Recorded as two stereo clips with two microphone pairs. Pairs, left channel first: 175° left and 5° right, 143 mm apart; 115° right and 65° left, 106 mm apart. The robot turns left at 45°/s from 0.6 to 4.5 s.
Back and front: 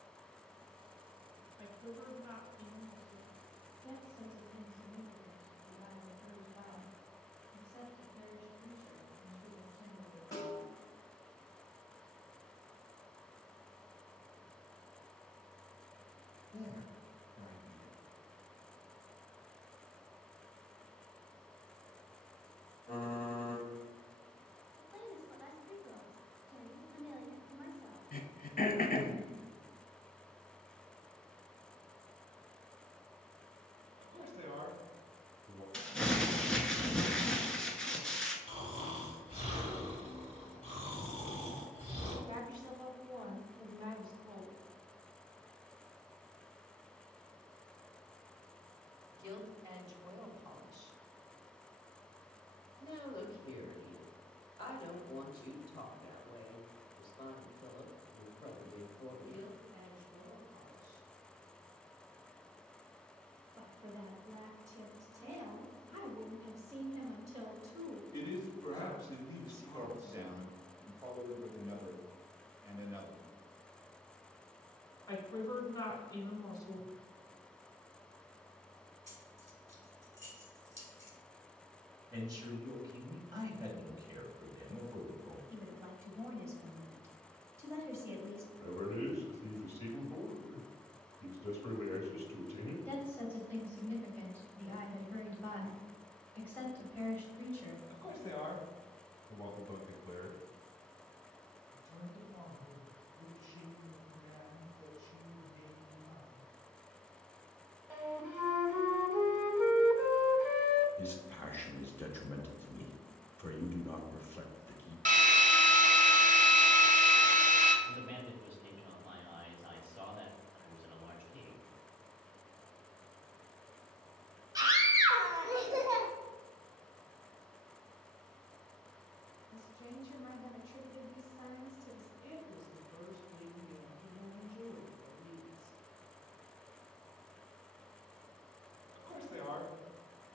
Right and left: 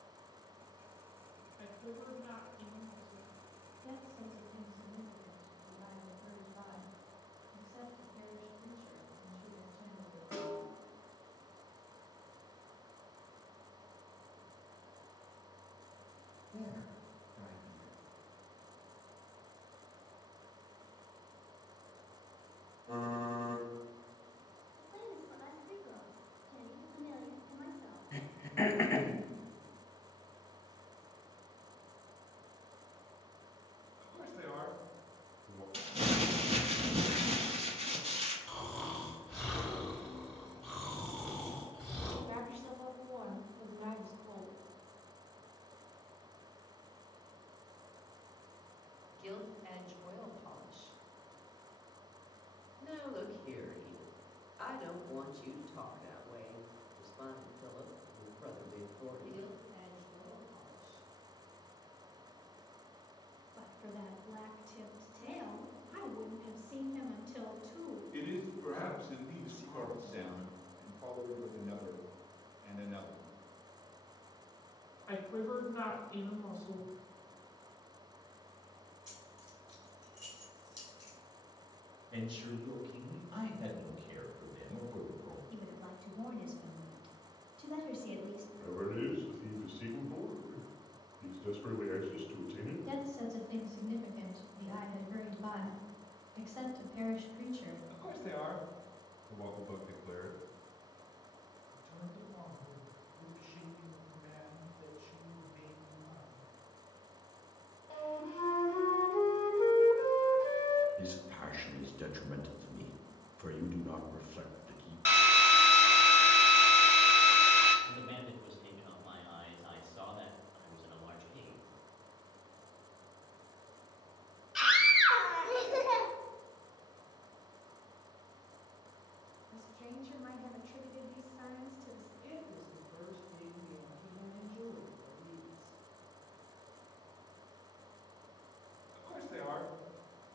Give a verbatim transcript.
Like, the road's not in the Death says it in significance to by the third God, except to perish creature into the timber. There, cried Peter. The plan is for us three girls, Jenny, Amelia, and myself. Of course they are. Wrap yourself up warm, for the night is cold. Gilt edge oil polish. Now look here, Edith. I don't want you to talk that way, responded Philip with brotherly authority. Gilt edge oil polish. But for that black-tipped tail, I wouldn't have seen him until two. It is perhaps in these parts, Sam, and followed with another and another. I quivered not in a muscle. Answer your king, I had no care for them or for the boat. He would have liked to warn his government, to let her see at least. Whatever it is, the thief is seeking gold. He is desperately anxious to obtain it. Death says a thing significant, the eye had hurried by, except a perished creature. Of course they are, the Wogglebug declared. He turned upon her with a shaking command that she remain behind. His passion is detrimental to me, for you do not reflect the keep. When the bandage was taken off my eyes, I saw that I was in a large cave. A stranger might have attributed these signs to the... It was the first day beyond the majority of these. Of course they are.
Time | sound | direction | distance
1.6 | a woman speaking | 75° right | 1.7 m
3.8 | a woman speaking | 135° left | 1.8 m
10.3 | a snare drum | 120° left | 1.7 m
16.5 | a man speaking | 135° left | 1.8 m
22.9 | typing on a keyboard | 95° left | 2 m
24.8 | a woman speaking | 75° right | 1.3 m
28.1 | throat clearing | straight behind | 0.6 m
34.0 | a man speaking | 15° left | 1.4 m
35.7 | crumpling | 95° left | 0.6 m
38.5 | snoring | 155° left | 1.9 m
42.3 | a woman speaking | 50° left | 1.7 m
49.1 | a woman speaking | 15° right | 1.0 m
52.8 | a woman speaking | 155° left | 1.0 m
59.2 | a woman speaking | 35° left | 1.8 m
63.5 | a woman speaking | 10° left | 0.9 m
68.1 | a man speaking | 175° right | 1.2 m
69.4 | a man speaking | 25° left | 0.9 m
75.1 | a woman speaking | 145° right | 1.1 m
79.1 | keys jangling | 25° left | 1.8 m
82.1 | a man speaking | 50° left | 1.3 m
85.5 | a woman speaking | 65° left | 1.3 m
88.5 | a man speaking | 140° left | 1.4 m
92.8 | a woman speaking | 105° left | 1.5 m
97.9 | a man speaking | 145° right | 1.0 m
101.7 | a man speaking | 25° left | 1.7 m
107.9 | a flute | 80° right | 0.9 m
111.0 | a man speaking | 120° left | 0.9 m
115.0 | a drill | straight ahead | 0.7 m
117.8 | a man speaking | 75° left | 1.6 m
124.5 | a scream | 15° right | 0.9 m
129.5 | a woman speaking | 160° left | 1.6 m
132.2 | a woman speaking | 60° left | 1.7 m
138.9 | a man speaking | 35° left | 1.8 m